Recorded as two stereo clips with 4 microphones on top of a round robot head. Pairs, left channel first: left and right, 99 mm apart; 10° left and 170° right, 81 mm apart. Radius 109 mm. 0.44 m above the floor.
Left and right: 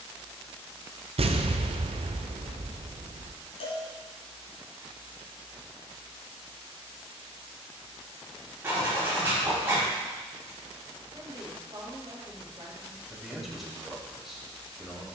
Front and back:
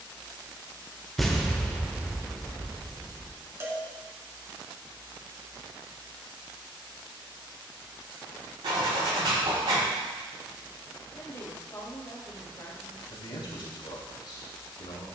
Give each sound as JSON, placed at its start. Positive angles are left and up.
{"t": 1.2, "sound": "an explosion", "azimuth_deg": -80, "distance_m": 0.8}
{"t": 3.6, "sound": "a cowbell", "azimuth_deg": 125, "distance_m": 1.7}
{"t": 8.6, "sound": "a zipper", "azimuth_deg": -160, "distance_m": 4.5}
{"t": 11.1, "sound": "a woman speaking", "azimuth_deg": -40, "distance_m": 3.5}
{"t": 13.1, "sound": "a man speaking", "azimuth_deg": 0, "distance_m": 3.5}